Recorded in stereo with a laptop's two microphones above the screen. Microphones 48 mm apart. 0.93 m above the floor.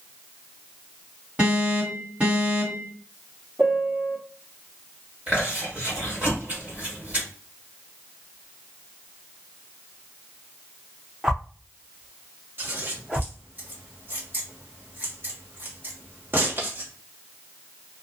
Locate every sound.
1.4 s an alarm: 20° right (ahead or behind), 1.8 m
3.6 s a piano: 35° right (ahead or behind), 0.8 m
5.3 s chewing: 35° right (ahead or behind), 1.3 m
11.2 s a whoosh: 15° right (ahead or behind), 0.7 m
12.6 s scissors: 45° right (ahead or behind), 1.2 m